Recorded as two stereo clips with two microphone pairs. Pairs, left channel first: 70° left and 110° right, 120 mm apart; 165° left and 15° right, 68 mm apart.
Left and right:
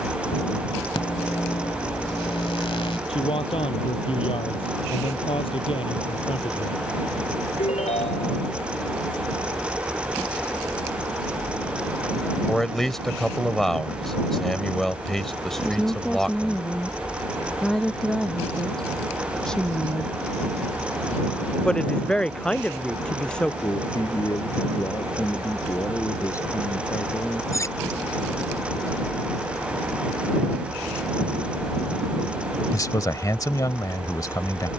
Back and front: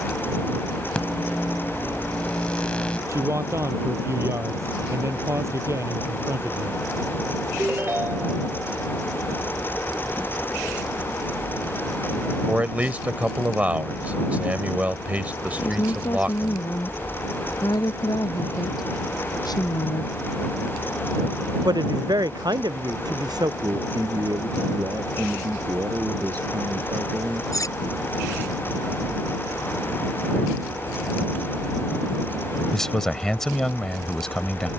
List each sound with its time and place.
0.9 s a microwave: 95° left
3.1 s a man speaking: 30° left
7.6 s a ringtone: 40° left
12.5 s a man speaking: 10° right
15.6 s a woman speaking: 155° left
21.6 s a woman speaking: 15° right
23.6 s a man speaking: 10° left
27.5 s cutlery clinking: 135° left
32.7 s a man speaking: 85° left